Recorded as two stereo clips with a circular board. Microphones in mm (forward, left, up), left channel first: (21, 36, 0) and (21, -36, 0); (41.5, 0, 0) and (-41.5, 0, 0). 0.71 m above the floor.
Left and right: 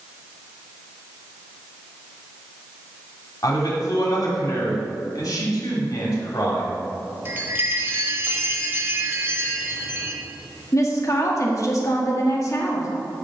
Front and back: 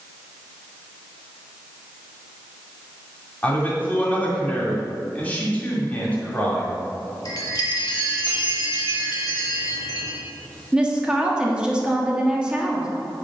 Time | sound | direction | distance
3.4 | a man speaking | 70° left | 2.0 m
7.2 | a chime | 30° right | 0.9 m
10.7 | a woman speaking | 105° left | 1.2 m